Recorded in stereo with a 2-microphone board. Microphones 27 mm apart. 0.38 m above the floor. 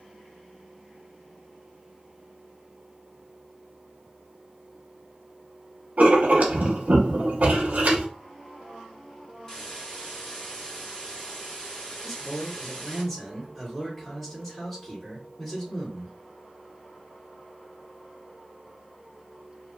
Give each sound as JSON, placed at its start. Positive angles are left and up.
{"t": 6.0, "sound": "writing", "side_deg": -65, "distance_m": 0.8}
{"t": 9.5, "sound": "a hiss", "side_deg": 20, "distance_m": 1.8}
{"t": 12.0, "sound": "a man speaking", "side_deg": 10, "distance_m": 1.1}